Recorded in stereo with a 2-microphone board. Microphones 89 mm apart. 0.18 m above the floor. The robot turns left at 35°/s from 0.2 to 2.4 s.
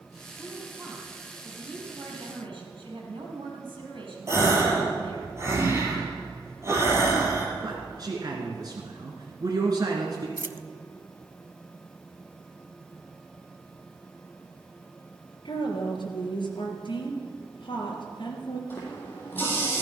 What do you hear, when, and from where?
0.4 s a woman speaking: 5° right, 5 m; by 5.3 s 75° right, 5 m
4.3 s a gasp: 30° right (ahead or behind), 3.5 m
7.6 s a man speaking: 50° right (ahead or behind), 1.8 m
10.4 s a dropped coin: 25° right (ahead or behind), 0.5 m
15.4 s a woman speaking: 60° left (ahead or behind), 3 m
18.7 s a running tap: 25° left (ahead or behind), 4 m